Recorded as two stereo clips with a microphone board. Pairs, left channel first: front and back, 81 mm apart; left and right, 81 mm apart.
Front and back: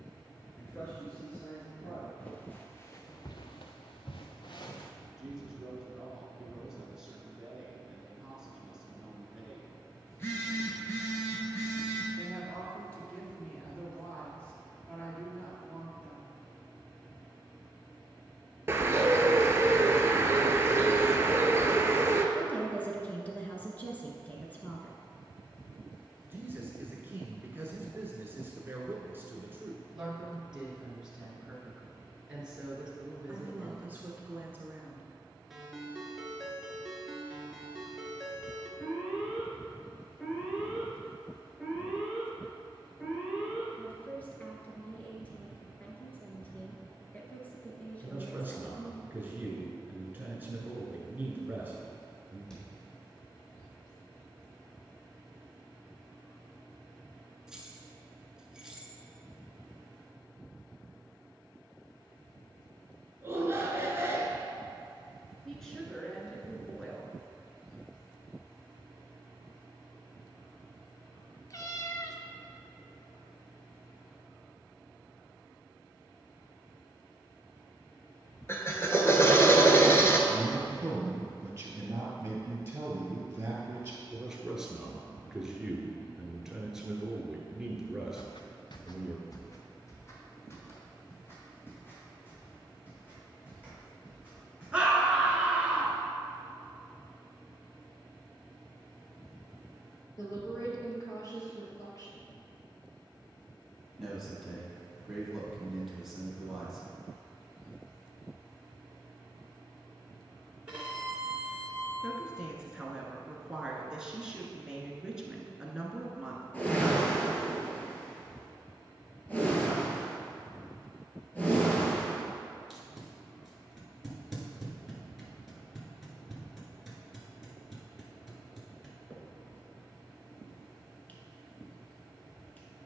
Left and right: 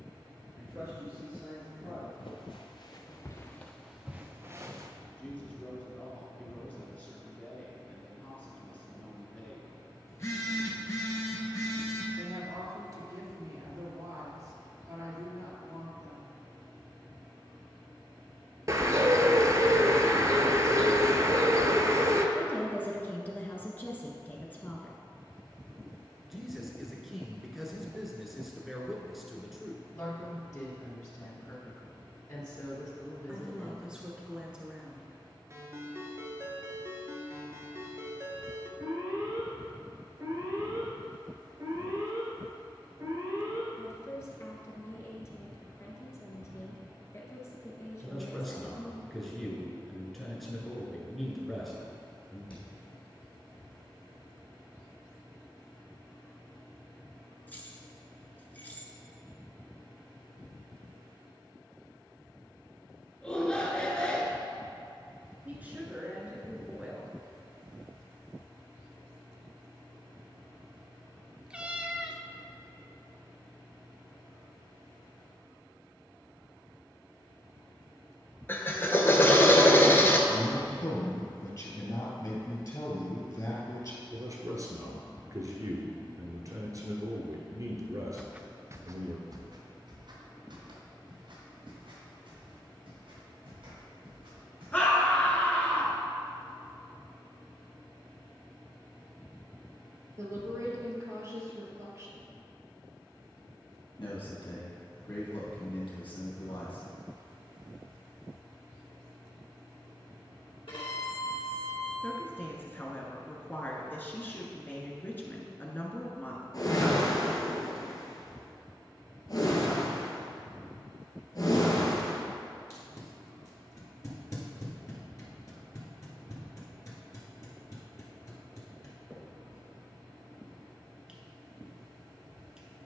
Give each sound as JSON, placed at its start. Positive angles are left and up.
{"t": 0.6, "sound": "a man speaking", "azimuth_deg": -60, "distance_m": 1.9}
{"t": 2.2, "sound": "footsteps", "azimuth_deg": 75, "distance_m": 1.2}
{"t": 5.0, "sound": "a woman speaking", "azimuth_deg": 115, "distance_m": 1.6}
{"t": 10.1, "sound": "a phone buzzing", "azimuth_deg": 50, "distance_m": 1.6}
{"t": 12.2, "sound": "a woman speaking", "azimuth_deg": -65, "distance_m": 2.0}
{"t": 18.7, "sound": "a bird", "azimuth_deg": -125, "distance_m": 0.6}
{"t": 22.4, "sound": "a woman speaking", "azimuth_deg": 50, "distance_m": 1.1}
{"t": 26.3, "sound": "a man speaking", "azimuth_deg": -175, "distance_m": 1.2}
{"t": 29.9, "sound": "a woman speaking", "azimuth_deg": 105, "distance_m": 1.9}
{"t": 33.3, "sound": "a woman speaking", "azimuth_deg": -155, "distance_m": 1.3}
{"t": 35.5, "sound": "a ringtone", "azimuth_deg": -90, "distance_m": 1.1}
{"t": 38.8, "sound": "an alarm", "azimuth_deg": -80, "distance_m": 2.5}
{"t": 43.8, "sound": "a woman speaking", "azimuth_deg": 60, "distance_m": 1.3}
{"t": 48.0, "sound": "a man speaking", "azimuth_deg": 180, "distance_m": 1.7}
{"t": 52.5, "sound": "a thud", "azimuth_deg": 80, "distance_m": 2.5}
{"t": 57.5, "sound": "keys jangling", "azimuth_deg": 115, "distance_m": 0.8}
{"t": 63.2, "sound": "a shout", "azimuth_deg": 160, "distance_m": 1.2}
{"t": 65.5, "sound": "a woman speaking", "azimuth_deg": -70, "distance_m": 1.4}
{"t": 71.5, "sound": "a cat meowing", "azimuth_deg": -15, "distance_m": 0.6}
{"t": 78.5, "sound": "a drill", "azimuth_deg": 45, "distance_m": 0.8}
{"t": 80.3, "sound": "a man speaking", "azimuth_deg": 130, "distance_m": 2.0}
{"t": 84.1, "sound": "a man speaking", "azimuth_deg": -100, "distance_m": 1.3}
{"t": 88.2, "sound": "footsteps", "azimuth_deg": 5, "distance_m": 0.6}
{"t": 94.7, "sound": "a scream", "azimuth_deg": 125, "distance_m": 1.2}
{"t": 100.2, "sound": "a woman speaking", "azimuth_deg": -40, "distance_m": 2.0}
{"t": 104.0, "sound": "a man speaking", "azimuth_deg": 90, "distance_m": 3.0}
{"t": 110.7, "sound": "a violin", "azimuth_deg": 105, "distance_m": 2.5}
{"t": 112.0, "sound": "a woman speaking", "azimuth_deg": 115, "distance_m": 1.1}
{"t": 116.5, "sound": "a whoosh", "azimuth_deg": 70, "distance_m": 1.2}
{"t": 122.7, "sound": "tape being pulled", "azimuth_deg": 90, "distance_m": 1.9}
{"t": 129.1, "sound": "a finger snap", "azimuth_deg": -25, "distance_m": 1.1}